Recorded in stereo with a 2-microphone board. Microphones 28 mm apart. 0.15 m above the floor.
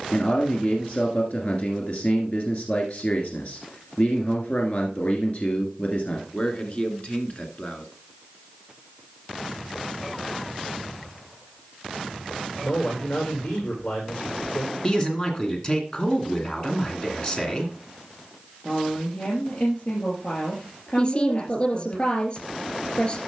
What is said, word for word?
In autumn he gave himself up to hunting with the same business-like seriousness, leaving home for a month or even two with his hunt. Where had he obtained that blouse? Oh, I do not indeed, replied Mister Quick. He isn't likely to take cold without him, I dare say. Following him in single file. He seemed but little surprised. First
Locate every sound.
0.1 s a man speaking: 50° left (ahead or behind), 1.9 m
6.3 s a man speaking: 40° left (ahead or behind), 2.5 m
12.6 s a man speaking: 75° left (ahead or behind), 8 m
14.8 s a man speaking: 30° left (ahead or behind), 2 m
18.6 s a woman speaking: 55° left (ahead or behind), 3 m
21.0 s a woman speaking: 35° left (ahead or behind), 3 m